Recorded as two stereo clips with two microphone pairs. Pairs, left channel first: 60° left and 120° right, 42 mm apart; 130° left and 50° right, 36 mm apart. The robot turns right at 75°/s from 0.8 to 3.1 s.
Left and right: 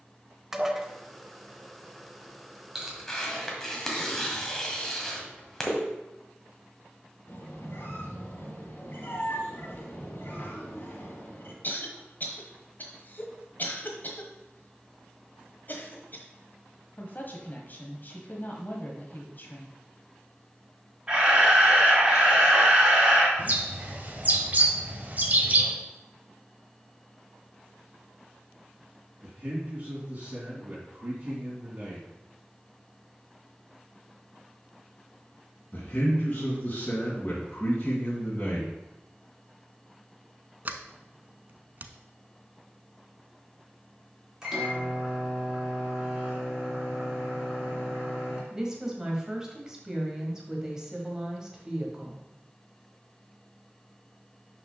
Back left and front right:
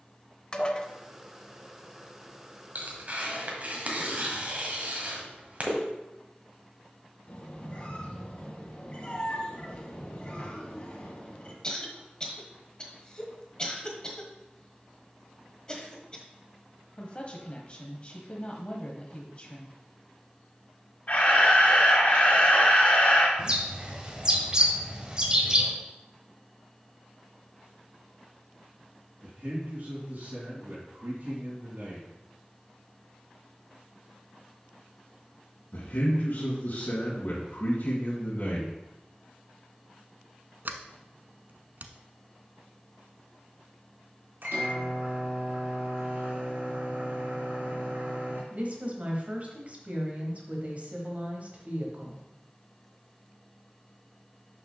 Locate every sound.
0.5 s dishes clattering: 165° left, 0.7 m; by 0.9 s 170° left, 0.7 m
2.8 s tearing paper: 40° right, 1.6 m; by 5.8 s 15° right, 1.6 m
7.3 s a squeak: 80° left, 1.6 m
11.6 s a cough: 75° left, 1.4 m
17.0 s a woman speaking: 85° left, 1.4 m
21.1 s a camera shutter: 175° left, 2.5 m
23.4 s a bird: 90° right, 1.3 m
29.2 s a man speaking: 60° right, 3.5 m
35.7 s a man speaking: 115° left, 2.5 m
40.6 s a sliding door: 70° right, 0.6 m
44.4 s a microwave: 45° right, 3.5 m
48.5 s a woman speaking: 45° right, 1.8 m